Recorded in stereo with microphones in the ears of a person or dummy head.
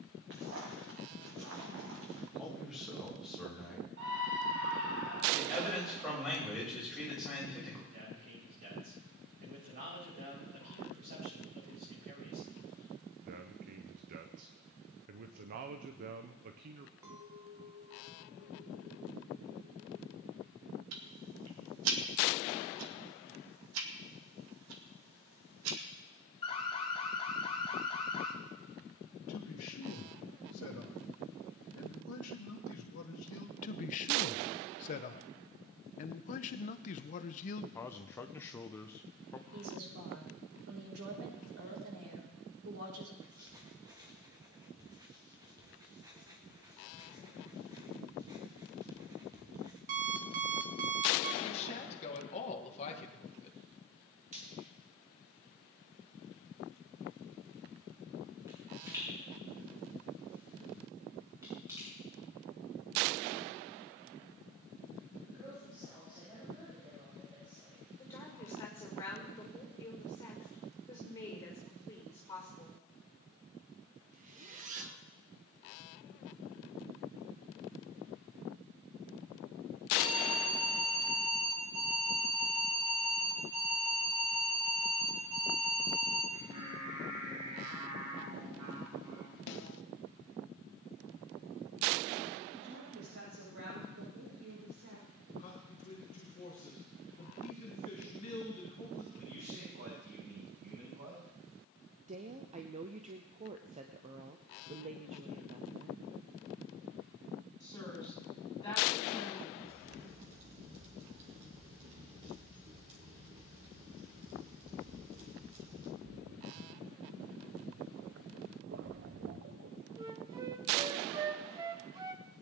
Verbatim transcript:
Help yourself, Sir Knight. The evidence from language is treated scientifically. Yeah, Hades does. And with the knowledge of them, a keener perception of his imperious. Then came his debts. And with the knowledge of them, a keener... To be sure, said I. And why should not these waters yield? To be sure, said I. And why should not these waters yield? Pause and shrug his shoulders. Peace is far from the enjoyment of earth and air, who watches over... We shan't go at all if I can help it. The girls themselves had never heard of their uncle Bensley. The darkness that surrounded the whole field of sense was made as complete as possible. Forces, complete and fish, milled and wholesome. When you say blood, do you mean human blood? Dale, I know you drink port, said the Earl, when Lady Julian left them. Sirs, that which cannot...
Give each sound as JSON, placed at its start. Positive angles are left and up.
{"t": 0.3, "sound": "footsteps", "side_deg": -60, "distance_m": 4.5}
{"t": 2.4, "sound": "a man speaking", "side_deg": -5, "distance_m": 3.5}
{"t": 4.0, "sound": "a scream", "side_deg": -65, "distance_m": 1.9}
{"t": 5.3, "sound": "a man speaking", "side_deg": -5, "distance_m": 6.5}
{"t": 7.9, "sound": "a man speaking", "side_deg": -50, "distance_m": 8.5}
{"t": 13.2, "sound": "a man speaking", "side_deg": -50, "distance_m": 0.7}
{"t": 17.0, "sound": "a clink", "side_deg": -20, "distance_m": 0.9}
{"t": 20.9, "sound": "ticking", "side_deg": -80, "distance_m": 1.6}
{"t": 26.4, "sound": "an alarm", "side_deg": 25, "distance_m": 1.1}
{"t": 29.3, "sound": "a man speaking", "side_deg": 85, "distance_m": 1.4}
{"t": 33.6, "sound": "a man speaking", "side_deg": 45, "distance_m": 0.7}
{"t": 37.8, "sound": "a man speaking", "side_deg": 10, "distance_m": 0.5}
{"t": 39.5, "sound": "a woman speaking", "side_deg": -85, "distance_m": 4.5}
{"t": 43.2, "sound": "writing", "side_deg": -20, "distance_m": 1.7}
{"t": 49.9, "sound": "an alarm clock", "side_deg": -35, "distance_m": 1.0}
{"t": 51.4, "sound": "a woman speaking", "side_deg": 35, "distance_m": 1.6}
{"t": 54.3, "sound": "frying", "side_deg": -40, "distance_m": 1.7}
{"t": 58.5, "sound": "a pop", "side_deg": -15, "distance_m": 6.0}
{"t": 65.3, "sound": "a woman speaking", "side_deg": -20, "distance_m": 7.5}
{"t": 68.0, "sound": "a woman speaking", "side_deg": 15, "distance_m": 5.0}
{"t": 74.1, "sound": "a zipper", "side_deg": -40, "distance_m": 1.3}
{"t": 80.0, "sound": "an alarm", "side_deg": -60, "distance_m": 6.0}
{"t": 86.3, "sound": "singing", "side_deg": -35, "distance_m": 7.0}
{"t": 89.5, "sound": "a snare drum", "side_deg": 65, "distance_m": 0.8}
{"t": 92.5, "sound": "a woman speaking", "side_deg": -70, "distance_m": 5.5}
{"t": 95.4, "sound": "a man speaking", "side_deg": 35, "distance_m": 3.0}
{"t": 99.2, "sound": "a man speaking", "side_deg": -55, "distance_m": 7.5}
{"t": 102.1, "sound": "a woman speaking", "side_deg": -40, "distance_m": 0.7}
{"t": 107.6, "sound": "a woman speaking", "side_deg": 20, "distance_m": 5.0}
{"t": 109.6, "sound": "a crack", "side_deg": -35, "distance_m": 2.0}
{"t": 116.0, "sound": "a splash", "side_deg": -55, "distance_m": 0.6}
{"t": 120.0, "sound": "a flute", "side_deg": -20, "distance_m": 0.8}